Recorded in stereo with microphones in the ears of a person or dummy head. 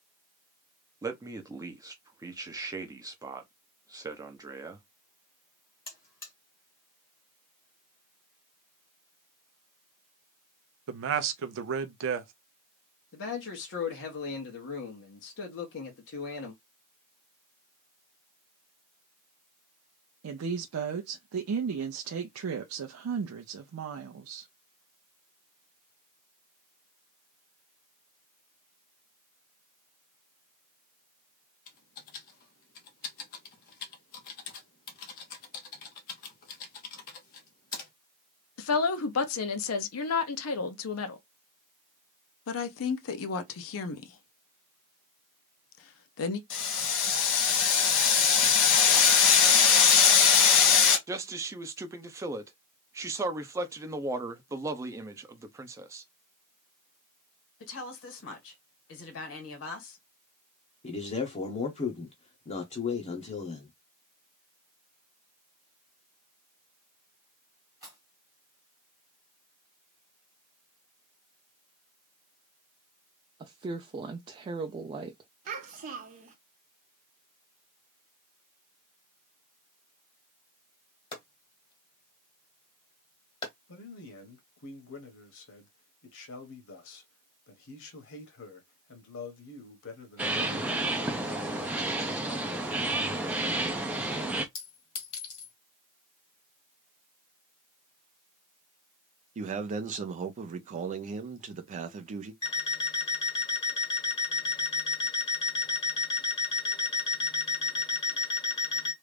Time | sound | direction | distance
1.0 | a man speaking | 15° right (ahead or behind) | 0.8 m
5.9 | a buzzer | 15° left (ahead or behind) | 1.4 m
10.9 | a man speaking | 65° right (ahead or behind) | 0.7 m
13.1 | a man speaking | 70° left (ahead or behind) | 1.1 m
20.2 | a woman speaking | 80° right | 0.6 m
31.7 | typing on a keyboard | 55° left (ahead or behind) | 1.2 m
38.6 | a woman speaking | 85° left | 0.9 m
42.5 | a woman speaking | 75° left (ahead or behind) | 0.7 m
46.5 | boiling | 75° left (ahead or behind) | 1.8 m
51.1 | a man speaking | 15° right (ahead or behind) | 0.6 m
57.6 | a woman speaking | 70° left (ahead or behind) | 1.8 m
60.8 | a man speaking | 40° left (ahead or behind) | 0.8 m
67.8 | a pop | 15° right (ahead or behind) | 1.3 m
73.4 | a woman speaking | 25° right (ahead or behind) | 0.5 m
75.5 | a child speaking | 45° right (ahead or behind) | 0.9 m
81.1 | chopping | 25° left (ahead or behind) | 1.6 m
83.7 | a man speaking | 70° left (ahead or behind) | 1.3 m
90.2 | a bird | 10° right (ahead or behind) | 0.6 m
94.5 | a clink | 30° left (ahead or behind) | 1.9 m
99.3 | a man speaking | 40° right (ahead or behind) | 0.6 m
102.4 | an alarm clock | 30° left (ahead or behind) | 1.7 m